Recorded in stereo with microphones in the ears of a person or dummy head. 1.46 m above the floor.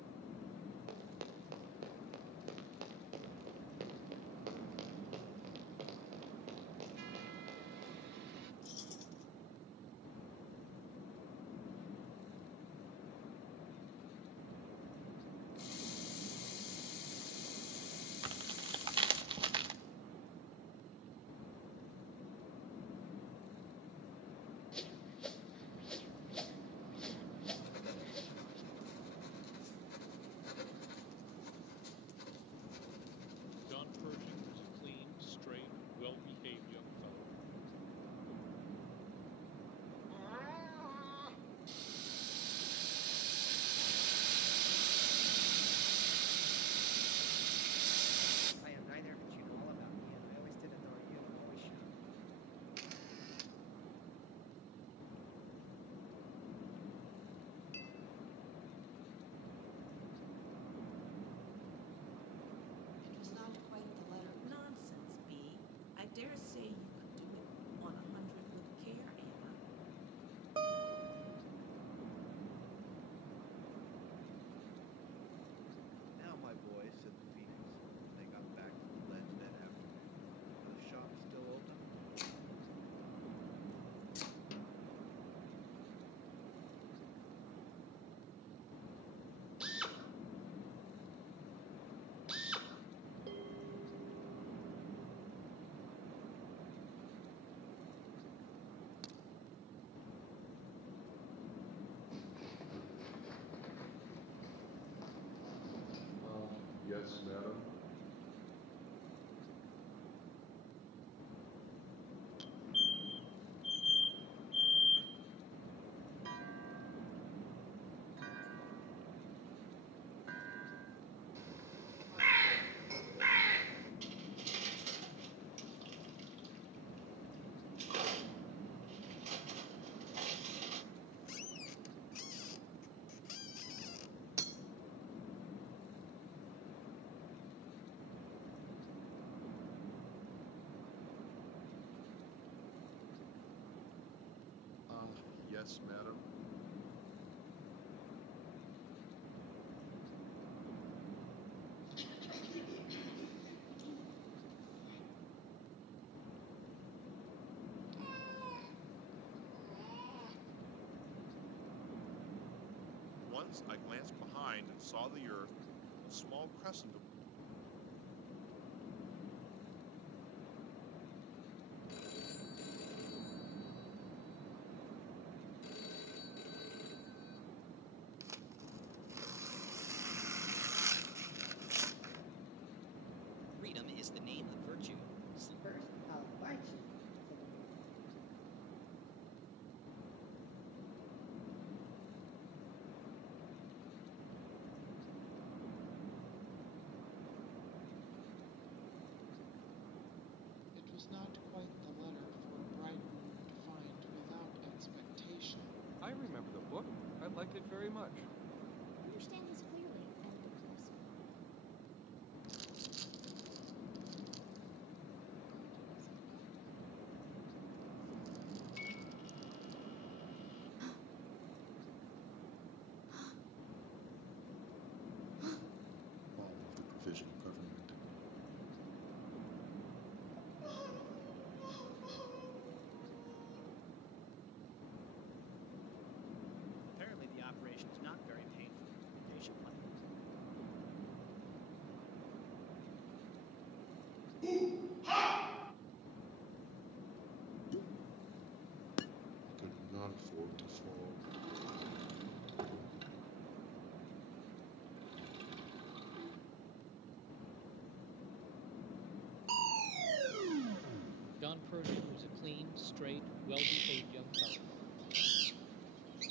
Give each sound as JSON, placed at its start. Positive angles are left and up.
{"t": 0.9, "sound": "running footsteps", "side_deg": -50, "distance_m": 5.0}
{"t": 6.9, "sound": "a chime", "side_deg": -60, "distance_m": 1.0}
{"t": 8.6, "sound": "keys jangling", "side_deg": 70, "distance_m": 1.9}
{"t": 15.6, "sound": "a running tap", "side_deg": 55, "distance_m": 2.0}
{"t": 18.2, "sound": "tearing paper", "side_deg": -30, "distance_m": 1.3}
{"t": 24.7, "sound": "a whoosh", "side_deg": 5, "distance_m": 2.5}
{"t": 27.6, "sound": "writing", "side_deg": 60, "distance_m": 6.5}
{"t": 33.7, "sound": "a man speaking", "side_deg": 55, "distance_m": 0.7}
{"t": 40.1, "sound": "crying", "side_deg": -5, "distance_m": 1.8}
{"t": 41.7, "sound": "boiling", "side_deg": -50, "distance_m": 1.4}
{"t": 48.6, "sound": "a man speaking", "side_deg": 55, "distance_m": 2.0}
{"t": 52.8, "sound": "a camera shutter", "side_deg": -55, "distance_m": 1.1}
{"t": 57.7, "sound": "a clink", "side_deg": 15, "distance_m": 4.0}
{"t": 63.0, "sound": "a woman speaking", "side_deg": -85, "distance_m": 8.5}
{"t": 64.4, "sound": "a woman speaking", "side_deg": -70, "distance_m": 2.0}
{"t": 70.6, "sound": "a guitar", "side_deg": -25, "distance_m": 0.8}
{"t": 76.2, "sound": "a man speaking", "side_deg": -60, "distance_m": 1.9}
{"t": 82.2, "sound": "chopping", "side_deg": 50, "distance_m": 0.6}
{"t": 84.5, "sound": "a snare drum", "side_deg": 40, "distance_m": 0.6}
{"t": 89.6, "sound": "a drill", "side_deg": -5, "distance_m": 5.5}
{"t": 93.3, "sound": "a bell", "side_deg": -55, "distance_m": 1.2}
{"t": 99.0, "sound": "a crack", "side_deg": -60, "distance_m": 1.5}
{"t": 102.1, "sound": "footsteps", "side_deg": 0, "distance_m": 4.5}
{"t": 106.2, "sound": "a man speaking", "side_deg": 15, "distance_m": 6.0}
{"t": 112.4, "sound": "a fire alarm", "side_deg": -5, "distance_m": 1.7}
{"t": 116.2, "sound": "a clunk", "side_deg": -70, "distance_m": 0.8}
{"t": 121.3, "sound": "a bird", "side_deg": -15, "distance_m": 3.5}
{"t": 124.0, "sound": "cutlery clinking", "side_deg": -40, "distance_m": 2.0}
{"t": 130.9, "sound": "a squeak", "side_deg": 45, "distance_m": 0.7}
{"t": 134.4, "sound": "breaking glass", "side_deg": -15, "distance_m": 2.5}
{"t": 144.9, "sound": "a man speaking", "side_deg": -85, "distance_m": 0.8}
{"t": 151.8, "sound": "throat clearing", "side_deg": 25, "distance_m": 8.0}
{"t": 157.9, "sound": "a cat meowing", "side_deg": -25, "distance_m": 4.5}
{"t": 163.3, "sound": "a man speaking", "side_deg": -80, "distance_m": 0.6}
{"t": 171.9, "sound": "a phone ringing", "side_deg": 70, "distance_m": 4.0}
{"t": 178.2, "sound": "tearing paper", "side_deg": -15, "distance_m": 0.7}
{"t": 183.6, "sound": "a man speaking", "side_deg": -40, "distance_m": 0.5}
{"t": 185.6, "sound": "a man speaking", "side_deg": 45, "distance_m": 3.0}
{"t": 200.8, "sound": "a woman speaking", "side_deg": -30, "distance_m": 2.5}
{"t": 206.0, "sound": "a man speaking", "side_deg": -10, "distance_m": 0.5}
{"t": 209.0, "sound": "a woman speaking", "side_deg": -75, "distance_m": 1.2}
{"t": 212.4, "sound": "crumpling", "side_deg": -85, "distance_m": 2.0}
{"t": 218.8, "sound": "a microwave", "side_deg": 45, "distance_m": 1.6}
{"t": 220.8, "sound": "a gasp", "side_deg": -80, "distance_m": 1.6}
{"t": 226.4, "sound": "a man speaking", "side_deg": -75, "distance_m": 3.0}
{"t": 230.4, "sound": "crying", "side_deg": 5, "distance_m": 9.0}
{"t": 236.9, "sound": "a man speaking", "side_deg": 75, "distance_m": 0.5}
{"t": 244.4, "sound": "a shout", "side_deg": 0, "distance_m": 1.4}
{"t": 247.7, "sound": "a pop", "side_deg": 65, "distance_m": 0.5}
{"t": 249.4, "sound": "a man speaking", "side_deg": -30, "distance_m": 3.5}
{"t": 251.2, "sound": "a sliding door", "side_deg": -35, "distance_m": 4.0}
{"t": 259.5, "sound": "crushing", "side_deg": -60, "distance_m": 0.6}
{"t": 261.4, "sound": "a man speaking", "side_deg": -40, "distance_m": 0.6}
{"t": 263.6, "sound": "a bird", "side_deg": -40, "distance_m": 0.7}